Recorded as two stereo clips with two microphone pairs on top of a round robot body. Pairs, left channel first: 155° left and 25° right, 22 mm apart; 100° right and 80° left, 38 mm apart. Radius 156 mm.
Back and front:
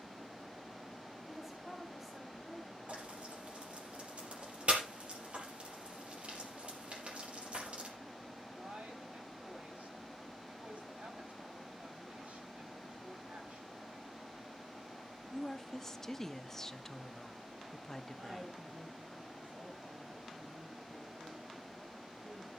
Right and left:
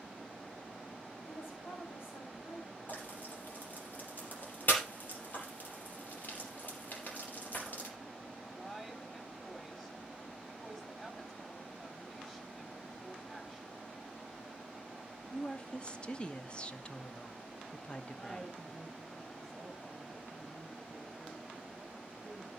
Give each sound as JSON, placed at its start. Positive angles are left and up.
{"t": 1.3, "sound": "a woman speaking", "azimuth_deg": -100, "distance_m": 4.0}
{"t": 2.9, "sound": "frying", "azimuth_deg": -60, "distance_m": 4.5}
{"t": 8.5, "sound": "a woman speaking", "azimuth_deg": -20, "distance_m": 5.0}
{"t": 15.3, "sound": "a woman speaking", "azimuth_deg": -145, "distance_m": 1.2}
{"t": 18.2, "sound": "a woman speaking", "azimuth_deg": -15, "distance_m": 5.0}